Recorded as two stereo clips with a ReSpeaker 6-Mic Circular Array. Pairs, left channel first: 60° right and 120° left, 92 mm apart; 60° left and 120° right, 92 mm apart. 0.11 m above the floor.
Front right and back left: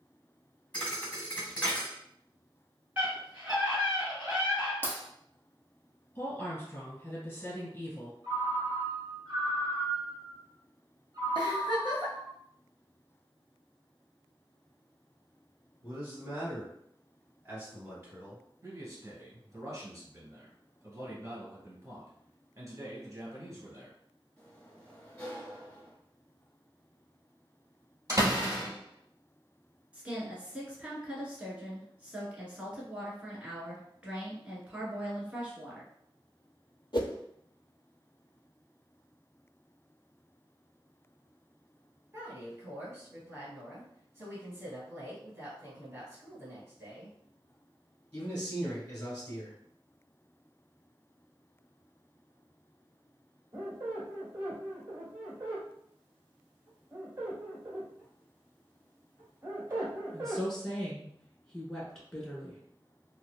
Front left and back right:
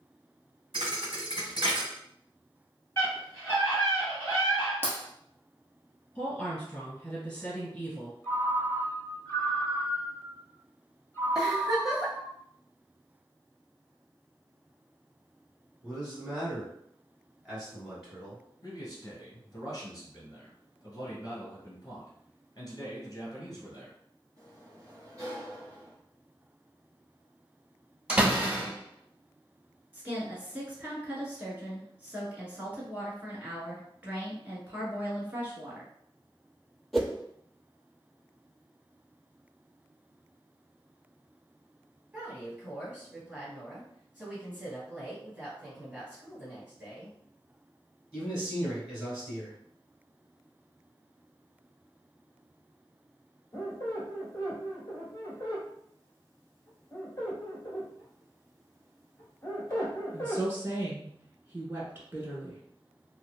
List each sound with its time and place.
0.7 s a thud: 135° right, 1.4 m
3.0 s a scream: 70° left, 1.6 m
4.8 s breaking glass: straight behind, 0.9 m
6.2 s a woman speaking: 10° right, 1.4 m
8.2 s a ringtone: 115° left, 1.0 m
11.3 s a giggle: 155° left, 1.2 m
15.8 s a man speaking: 165° left, 2.0 m
18.6 s a man speaking: 85° left, 1.5 m
24.4 s a sliding door: 120° right, 1.4 m
28.1 s a door slam: 170° left, 1.8 m
29.9 s a woman speaking: 175° right, 1.2 m
36.9 s a whoosh: 25° right, 0.5 m
42.1 s a woman speaking: 170° left, 2.0 m
48.1 s a man speaking: 20° right, 1.3 m
53.5 s a squeak: 90° left, 1.2 m
60.1 s a woman speaking: 135° right, 1.1 m